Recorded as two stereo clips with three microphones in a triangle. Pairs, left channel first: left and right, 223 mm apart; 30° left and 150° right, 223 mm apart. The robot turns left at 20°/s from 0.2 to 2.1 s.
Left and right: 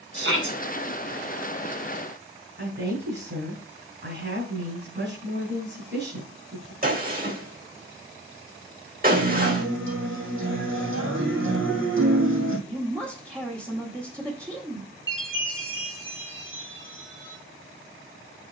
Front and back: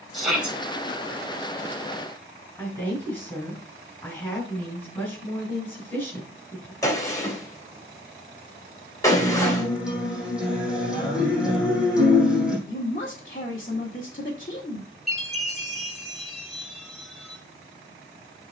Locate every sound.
0.1 s a shout: 60° right, 4 m; by 0.6 s 70° right, 4 m
2.6 s a woman speaking: 50° right, 4.5 m
6.8 s a gunshot: 45° right, 3.5 m
9.1 s a guitar: 65° right, 4 m
12.7 s a man speaking: 15° right, 1.7 m
15.1 s a chime: 60° right, 4 m